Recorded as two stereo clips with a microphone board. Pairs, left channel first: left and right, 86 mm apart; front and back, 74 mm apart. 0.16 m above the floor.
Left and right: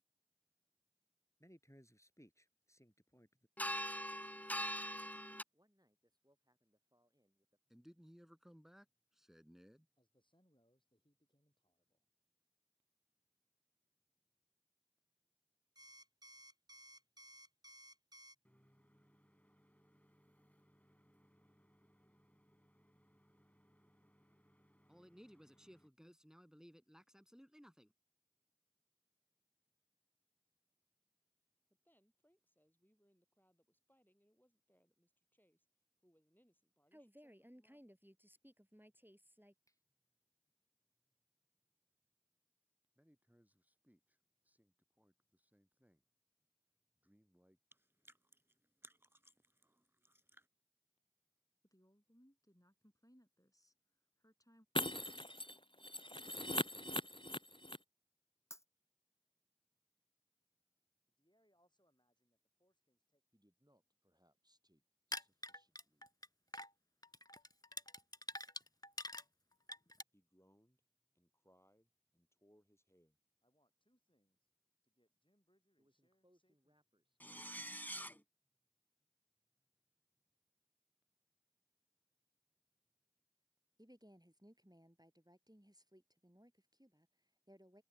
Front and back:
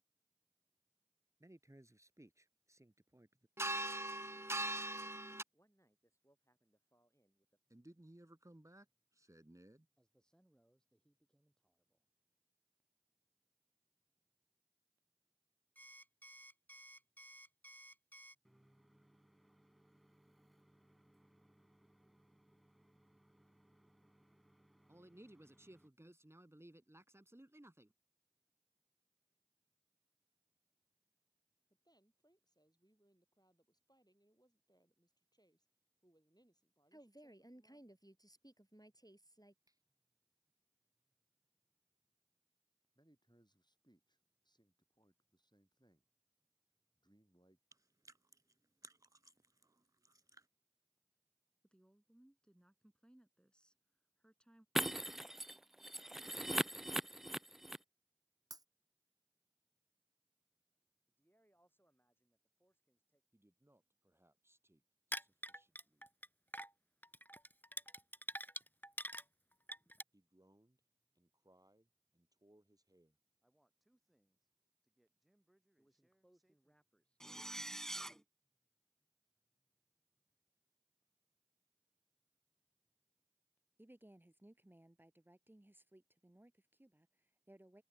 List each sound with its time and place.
1.4 s a man speaking: 140° left
3.6 s a bell: 150° left
5.5 s a man speaking: 50° right
7.7 s a man speaking: 170° right
10.0 s a man speaking: 80° left
15.8 s an alarm clock: 65° right
18.4 s a microwave: 90° left
24.9 s a man speaking: 165° right
31.7 s a woman speaking: 25° left
36.9 s a woman speaking: 25° right
39.7 s a finger snap: 140° left
43.0 s a man speaking: 15° right
47.7 s chewing: 145° right
51.6 s a woman speaking: 75° left
54.8 s breaking glass: 95° left
58.5 s breaking glass: 150° left
61.1 s a man speaking: 60° left
63.3 s a man speaking: 125° right
65.1 s a chime: 60° left
70.1 s a man speaking: 150° left
73.4 s a man speaking: 90° left
75.8 s a man speaking: 75° right
77.2 s a zipper: 75° left
83.8 s a woman speaking: 120° right